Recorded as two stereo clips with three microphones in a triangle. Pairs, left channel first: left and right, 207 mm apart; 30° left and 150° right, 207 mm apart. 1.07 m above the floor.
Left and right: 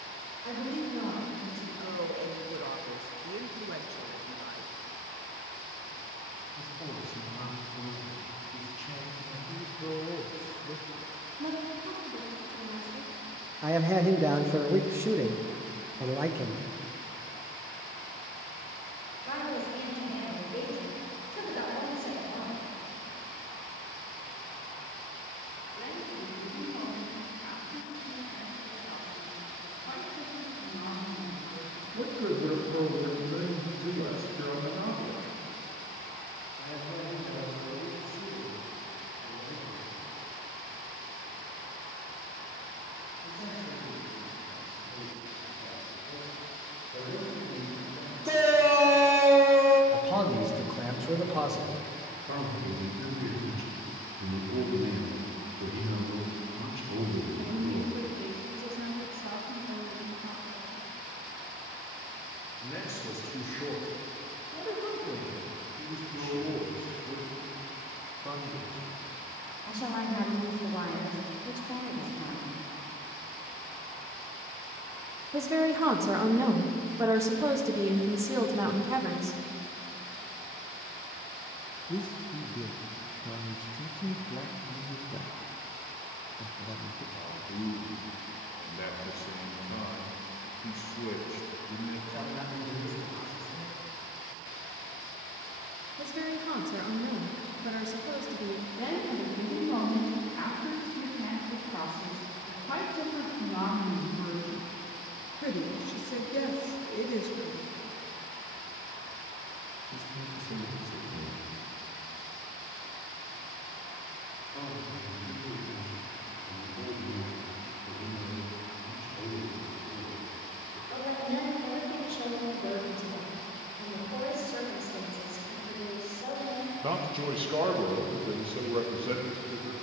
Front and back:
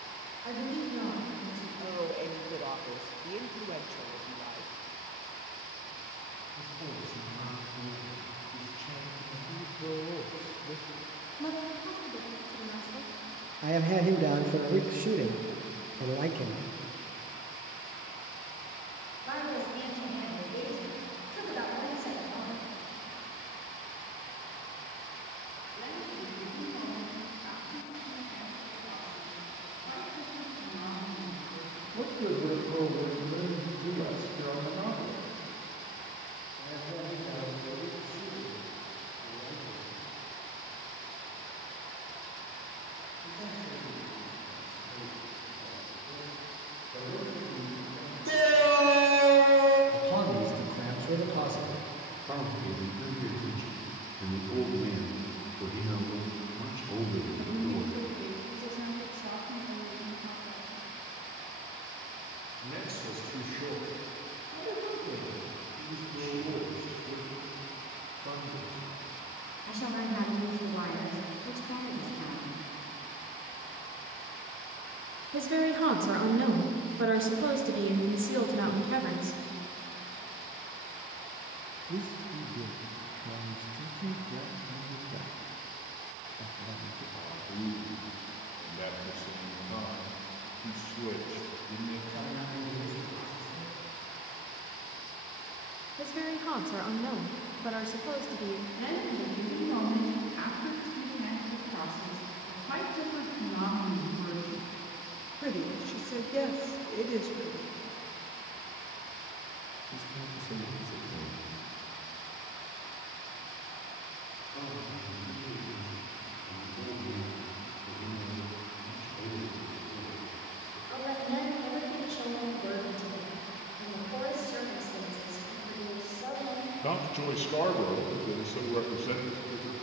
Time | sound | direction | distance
0.4 | a woman speaking | 150° left | 3.5 m
1.8 | a woman speaking | 90° right | 0.7 m
6.6 | a man speaking | 150° left | 2 m
9.5 | a man speaking | 30° left | 0.7 m
11.4 | a woman speaking | 35° right | 1.6 m
13.6 | a man speaking | 165° right | 0.7 m
19.2 | a woman speaking | 45° left | 4 m
25.8 | a woman speaking | 65° left | 3.5 m
31.9 | a man speaking | 95° right | 1.6 m
36.6 | a man speaking | 100° left | 2.5 m
43.2 | a man speaking | 130° left | 3.5 m
48.2 | a shout | 170° right | 1.4 m
49.9 | a man speaking | straight behind | 1.4 m
52.3 | a man speaking | 65° right | 1.5 m
57.4 | a woman speaking | 110° right | 1.6 m
62.6 | a man speaking | 170° left | 1.8 m
65.8 | a man speaking | 175° right | 1.5 m
69.7 | a woman speaking | 20° left | 2 m
75.3 | a woman speaking | 165° right | 1.0 m
81.9 | a man speaking | 160° left | 0.7 m
87.1 | a man speaking | 75° left | 1.1 m
92.1 | a man speaking | straight behind | 4 m
96.0 | a woman speaking | 65° right | 0.9 m
98.8 | a woman speaking | 25° left | 1.9 m
105.4 | a woman speaking | 115° left | 1.1 m
109.9 | a man speaking | 90° right | 1.4 m
114.5 | a man speaking | 30° left | 2.5 m
120.9 | a woman speaking | 45° left | 3.5 m
126.8 | a man speaking | 30° right | 1.2 m